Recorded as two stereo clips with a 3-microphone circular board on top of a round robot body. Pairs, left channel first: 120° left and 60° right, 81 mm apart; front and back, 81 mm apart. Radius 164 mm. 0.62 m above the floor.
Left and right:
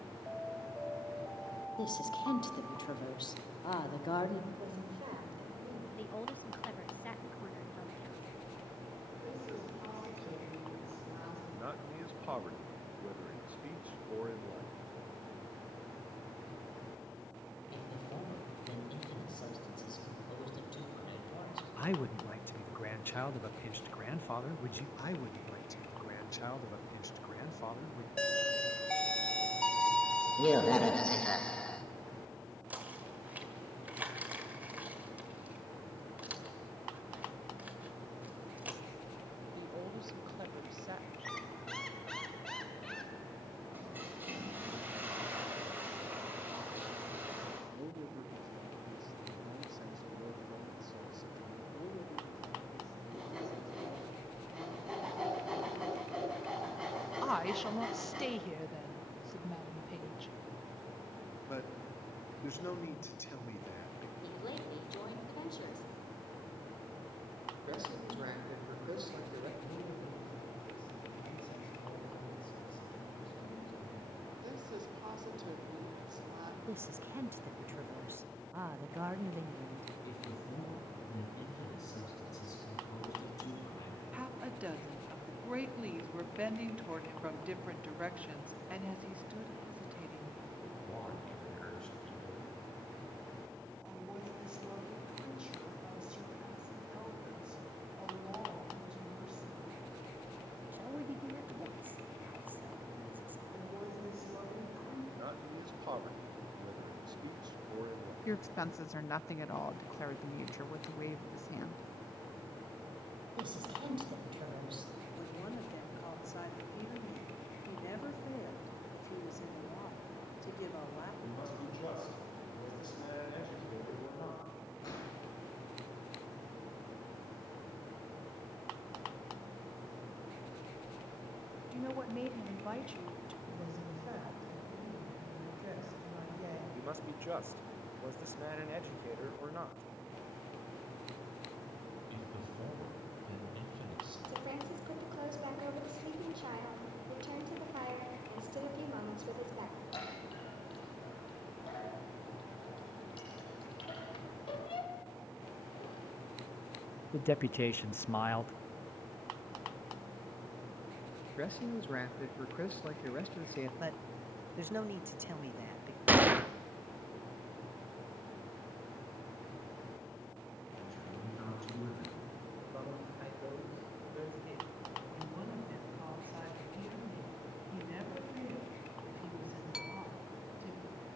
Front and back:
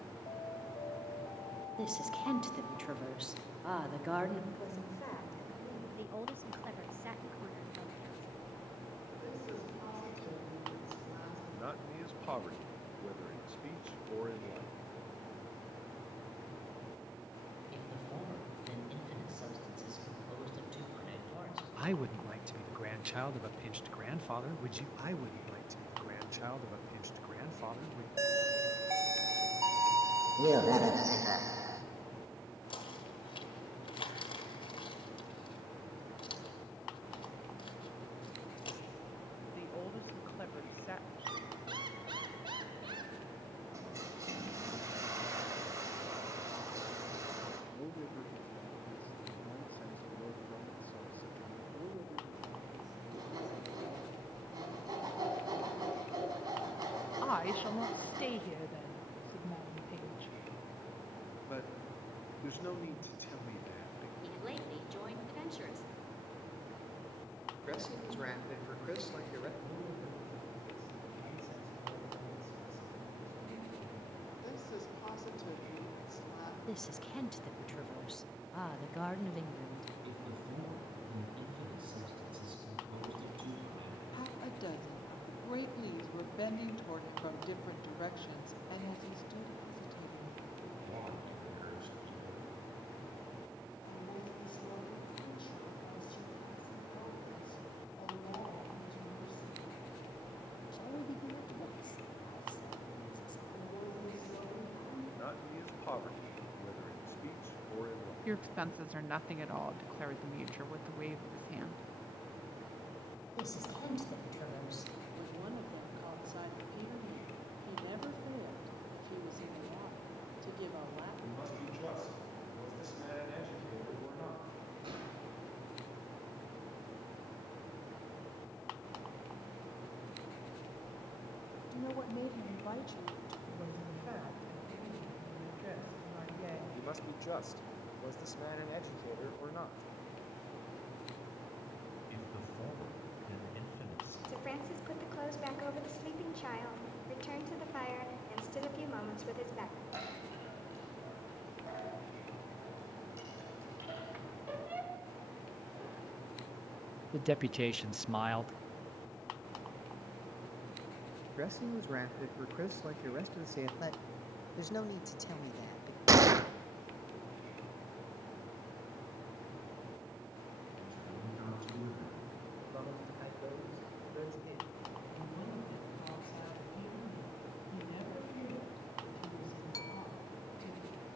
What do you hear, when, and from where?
0.3 s an alarm: 25° left, 2.5 m
1.8 s a woman speaking: 100° left, 1.8 m
4.5 s a woman speaking: 55° right, 4 m
5.9 s a woman speaking: 165° left, 1.1 m
9.2 s a woman speaking: 120° right, 10 m
11.5 s a man speaking: 115° right, 1.2 m
17.7 s a man speaking: 100° left, 4.5 m
21.8 s a man speaking: 125° left, 0.7 m
25.0 s a man speaking: 145° left, 0.9 m
28.2 s a doorbell: 170° right, 1.6 m
32.7 s knocking: 10° left, 1.9 m
39.5 s a woman speaking: 60° right, 1.3 m
41.2 s a squeak: 155° right, 2 m
43.7 s a toilet flushing: 125° right, 3 m
47.7 s a man speaking: 65° right, 1.6 m
51.7 s a man speaking: 150° left, 1.6 m
53.1 s sawing: 140° right, 6.5 m
57.2 s a woman speaking: 40° left, 1.1 m
61.5 s a man speaking: 65° left, 1.7 m
64.2 s a woman speaking: 95° left, 3.5 m
67.7 s a man speaking: 80° right, 3.5 m
69.6 s a man speaking: 125° left, 5 m
74.4 s a woman speaking: 35° right, 3 m
76.7 s a woman speaking: 80° right, 1.1 m
80.0 s a man speaking: 170° left, 8.5 m
84.1 s a woman speaking: 15° left, 1.6 m
90.8 s a man speaking: 160° right, 5 m
93.8 s a woman speaking: 20° left, 4 m
100.7 s a man speaking: 5° left, 1.8 m
103.5 s a woman speaking: straight ahead, 4 m
105.1 s a man speaking: 55° right, 1.4 m
108.2 s a woman speaking: 120° left, 0.6 m
113.4 s a woman speaking: 45° right, 4 m
115.1 s a woman speaking: 170° left, 2 m
121.2 s a man speaking: 95° left, 6.5 m
124.8 s a gunshot: 165° left, 9 m
131.7 s a woman speaking: 15° left, 2.0 m
133.5 s a woman speaking: 110° right, 4 m
136.7 s a man speaking: 10° right, 1.0 m
142.1 s a man speaking: 60° right, 3.5 m
144.3 s a woman speaking: 75° right, 3 m
149.9 s a chime: 120° left, 8 m
154.1 s a squeak: 110° left, 1.9 m
157.1 s a man speaking: 100° left, 0.6 m
161.4 s a man speaking: 175° left, 0.9 m
163.8 s a man speaking: 5° right, 0.6 m
166.1 s a gunshot: 130° right, 0.5 m
170.8 s a man speaking: 155° right, 8.5 m
172.6 s a man speaking: 125° right, 4 m
175.1 s a woman speaking: 10° left, 5 m
179.7 s a bell: 20° left, 1.1 m